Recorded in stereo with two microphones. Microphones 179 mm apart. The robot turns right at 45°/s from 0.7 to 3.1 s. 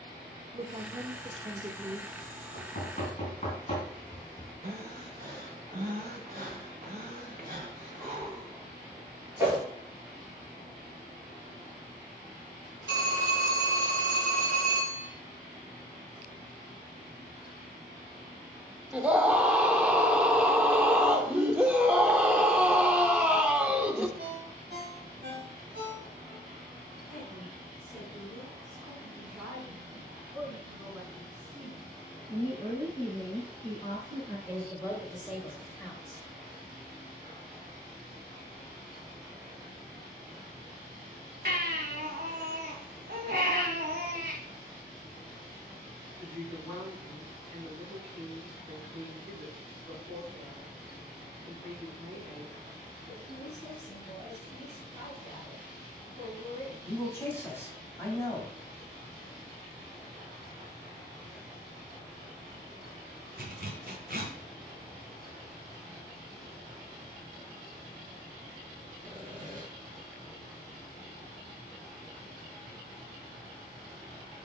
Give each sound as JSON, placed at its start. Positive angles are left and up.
{"t": 0.5, "sound": "a woman speaking", "azimuth_deg": -95, "distance_m": 0.8}
{"t": 2.5, "sound": "knocking", "side_deg": 60, "distance_m": 3.5}
{"t": 4.6, "sound": "breathing", "side_deg": -55, "distance_m": 1.6}
{"t": 9.4, "sound": "a whoosh", "side_deg": -15, "distance_m": 3.5}
{"t": 12.9, "sound": "a phone ringing", "side_deg": 40, "distance_m": 3.5}
{"t": 18.9, "sound": "a scream", "side_deg": -10, "distance_m": 0.7}
{"t": 24.2, "sound": "a ringtone", "side_deg": -70, "distance_m": 1.4}
{"t": 27.1, "sound": "a woman speaking", "side_deg": -5, "distance_m": 3.5}
{"t": 29.0, "sound": "a woman speaking", "side_deg": 0, "distance_m": 5.0}
{"t": 32.3, "sound": "a woman speaking", "side_deg": 30, "distance_m": 4.0}
{"t": 34.5, "sound": "a woman speaking", "side_deg": -5, "distance_m": 1.6}
{"t": 41.5, "sound": "a baby crying", "side_deg": -65, "distance_m": 1.7}
{"t": 46.2, "sound": "a woman speaking", "side_deg": 25, "distance_m": 4.5}
{"t": 53.1, "sound": "a woman speaking", "side_deg": 35, "distance_m": 4.0}
{"t": 56.9, "sound": "a man speaking", "side_deg": 15, "distance_m": 2.5}
{"t": 63.4, "sound": "a zipper", "side_deg": -60, "distance_m": 1.2}
{"t": 69.0, "sound": "sawing", "side_deg": 30, "distance_m": 4.0}